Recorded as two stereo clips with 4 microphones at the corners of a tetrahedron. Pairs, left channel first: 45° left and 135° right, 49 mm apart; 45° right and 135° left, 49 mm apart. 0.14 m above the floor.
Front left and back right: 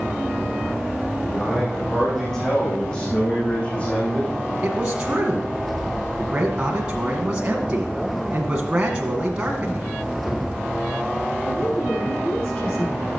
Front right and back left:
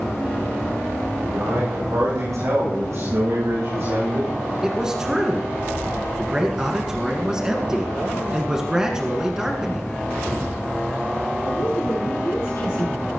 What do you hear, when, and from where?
1.2 s a man speaking: 140° left, 6.5 m; by 4.5 s 105° left, 8.5 m
4.6 s a man speaking: 170° right, 1.7 m
11.4 s a woman speaking: 15° right, 3.5 m